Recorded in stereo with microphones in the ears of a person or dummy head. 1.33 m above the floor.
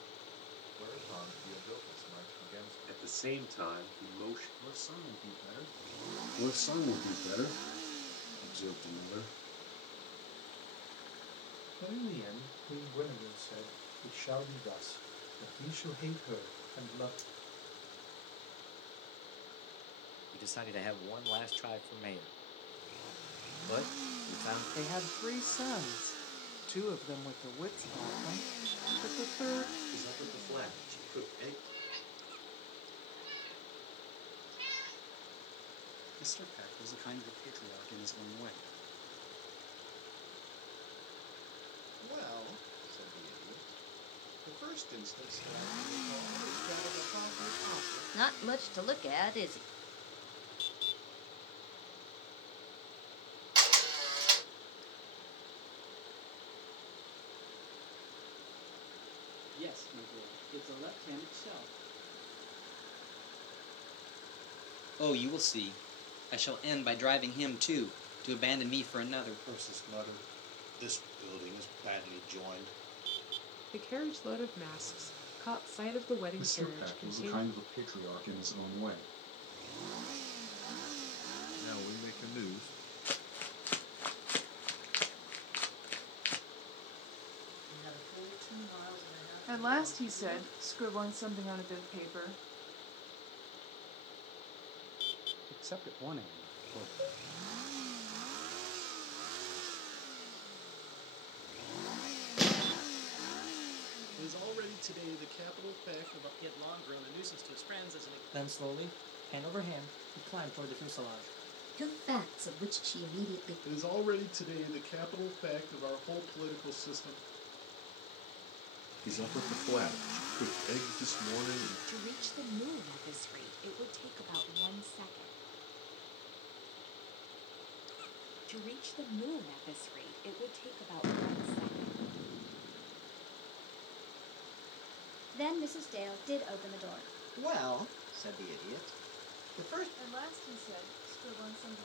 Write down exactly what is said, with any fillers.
Whereupon Theodotus marched against him. At the same time, he motioned. Your son will be better. Your son will be better, observed another. But in the end, Queen Guinevere said, "It shall be thus, that he shall hate her and love her." He decided to have one last try for mayor. But he found they had three sons. Two of them with the wits about them, but the third is up at the flat. She cooked egg. Mister Peck was a kind of a patriarch in his own way. Well, said the idiot, the first instance that I can recall is that of a popular opera. Not much to look at, is he? Yes, my boy. It's a left-handed shell. Oh, you will see. I shall end by driving him, too, to abandon me for another. Ursus muttered. This building is badly joined. The carriage load of masks caught sight of the wedding Mister carriage. Mister Peck was a kind of a patriarch in his own way. Now we make a news. At last, he said, scribbling something on a bit of paper. Except at one end. Oh. It is already today the capital Peck of yet longer and a nuisance to his friends as an... Then slowly, hand over hand, he climbed toward the fuselage. Two facts of which she immediately... It is already today the capital fact of our whole political system. He's up at the flat. She cooked eggs this morning. To reach the moon at this rate, it would take about one second. To reach the moon at this rate, it would take about one second. Then Missus Dale did open the door. Well, said the idiot, the first... At last, he said, scribbling something.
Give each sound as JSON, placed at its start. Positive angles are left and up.
{"t": 0.8, "sound": "a man speaking", "side_deg": -20, "distance_m": 1.9}
{"t": 2.9, "sound": "a man speaking", "side_deg": -55, "distance_m": 2.5}
{"t": 4.6, "sound": "a man speaking", "side_deg": 70, "distance_m": 1.2}
{"t": 6.4, "sound": "a man speaking", "side_deg": 65, "distance_m": 1.1}
{"t": 11.8, "sound": "a man speaking", "side_deg": 50, "distance_m": 1.6}
{"t": 17.2, "sound": "cutlery clinking", "side_deg": 50, "distance_m": 1.6}
{"t": 20.3, "sound": "a man speaking", "side_deg": 50, "distance_m": 0.6}
{"t": 24.8, "sound": "a woman speaking", "side_deg": 5, "distance_m": 0.6}
{"t": 29.9, "sound": "a man speaking", "side_deg": -65, "distance_m": 2.5}
{"t": 31.6, "sound": "a cat meowing", "side_deg": -35, "distance_m": 1.5}
{"t": 36.2, "sound": "a man speaking", "side_deg": 45, "distance_m": 0.9}
{"t": 42.0, "sound": "a man speaking", "side_deg": -45, "distance_m": 1.0}
{"t": 48.1, "sound": "a woman speaking", "side_deg": 45, "distance_m": 0.7}
{"t": 53.5, "sound": "a camera shutter", "side_deg": -25, "distance_m": 2.5}
{"t": 59.5, "sound": "a man speaking", "side_deg": -45, "distance_m": 2.0}
{"t": 65.0, "sound": "a man speaking", "side_deg": 45, "distance_m": 0.8}
{"t": 69.5, "sound": "a man speaking", "side_deg": -40, "distance_m": 1.0}
{"t": 73.7, "sound": "a woman speaking", "side_deg": 0, "distance_m": 0.5}
{"t": 76.4, "sound": "a man speaking", "side_deg": -80, "distance_m": 0.9}
{"t": 81.6, "sound": "a man speaking", "side_deg": 65, "distance_m": 0.6}
{"t": 83.0, "sound": "crumpling", "side_deg": 10, "distance_m": 0.6}
{"t": 87.7, "sound": "a woman speaking", "side_deg": -45, "distance_m": 2.5}
{"t": 89.5, "sound": "a woman speaking", "side_deg": -20, "distance_m": 1.1}
{"t": 95.5, "sound": "a man speaking", "side_deg": -15, "distance_m": 0.5}
{"t": 97.0, "sound": "a cowbell", "side_deg": -65, "distance_m": 2.0}
{"t": 102.4, "sound": "an explosion", "side_deg": 0, "distance_m": 0.6}
{"t": 104.2, "sound": "a man speaking", "side_deg": -50, "distance_m": 0.6}
{"t": 106.4, "sound": "a man speaking", "side_deg": -70, "distance_m": 0.9}
{"t": 108.3, "sound": "a man speaking", "side_deg": -30, "distance_m": 0.9}
{"t": 111.8, "sound": "a woman speaking", "side_deg": -55, "distance_m": 1.8}
{"t": 113.7, "sound": "a man speaking", "side_deg": 70, "distance_m": 1.2}
{"t": 119.0, "sound": "a man speaking", "side_deg": 55, "distance_m": 1.2}
{"t": 121.9, "sound": "a woman speaking", "side_deg": -70, "distance_m": 0.7}
{"t": 128.5, "sound": "a woman speaking", "side_deg": 40, "distance_m": 0.8}
{"t": 131.0, "sound": "an explosion", "side_deg": 60, "distance_m": 0.6}
{"t": 135.3, "sound": "a woman speaking", "side_deg": -5, "distance_m": 1.1}
{"t": 137.4, "sound": "a man speaking", "side_deg": -55, "distance_m": 1.6}
{"t": 140.0, "sound": "a woman speaking", "side_deg": -30, "distance_m": 1.3}